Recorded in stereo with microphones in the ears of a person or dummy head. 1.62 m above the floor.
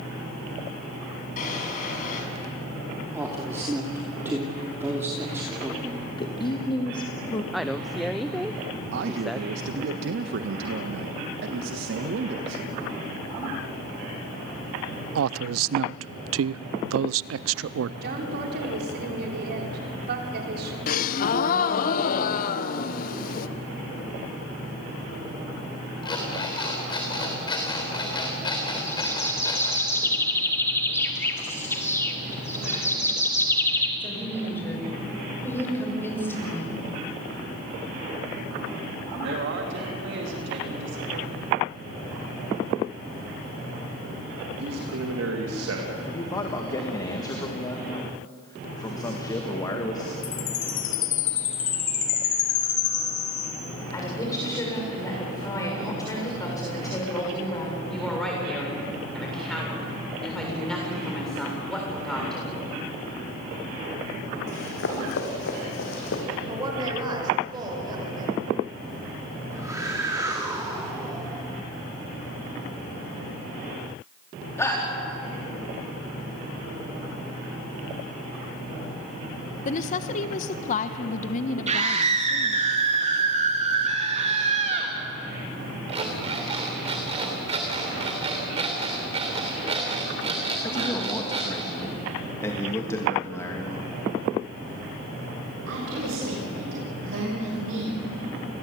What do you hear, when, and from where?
1.4 s a drawer: 50° left (ahead or behind), 6 m
3.1 s a man speaking: 15° right (ahead or behind), 3 m
6.0 s a woman speaking: 25° left (ahead or behind), 1.8 m
7.5 s a woman speaking: centre (ahead or behind), 0.6 m
8.9 s a man speaking: 65° right (ahead or behind), 1.2 m
15.2 s a man speaking: 80° right, 0.5 m
18.0 s a woman speaking: 60° right (ahead or behind), 4.5 m
20.9 s a gasp: 50° left (ahead or behind), 1.1 m
26.0 s an alarm clock: 25° left (ahead or behind), 4 m
28.9 s a bird: 15° left (ahead or behind), 1.9 m
34.0 s a woman speaking: 15° left (ahead or behind), 7.5 m
39.2 s a man speaking: 60° right (ahead or behind), 3.5 m
44.6 s a man speaking: 75° right (ahead or behind), 2.5 m
46.0 s a man speaking: 20° left (ahead or behind), 1.8 m
50.2 s a chime: 45° left (ahead or behind), 1.8 m
53.9 s a woman speaking: 20° left (ahead or behind), 6.5 m
57.9 s a woman speaking: 5° left (ahead or behind), 7 m
64.5 s running footsteps: 70° left (ahead or behind), 5 m; by 66.2 s 65° left (ahead or behind), 4 m
66.5 s a woman speaking: 25° right (ahead or behind), 7.5 m
69.5 s a whoosh: 15° right (ahead or behind), 3.5 m
74.6 s a shout: 20° left (ahead or behind), 4.5 m
79.7 s a woman speaking: 45° left (ahead or behind), 1.3 m
81.7 s a scream: 30° right (ahead or behind), 3.5 m
85.9 s an alarm clock: 25° right (ahead or behind), 3 m
90.6 s a man speaking: 15° left (ahead or behind), 2.5 m
95.7 s a woman speaking: 75° right (ahead or behind), 6 m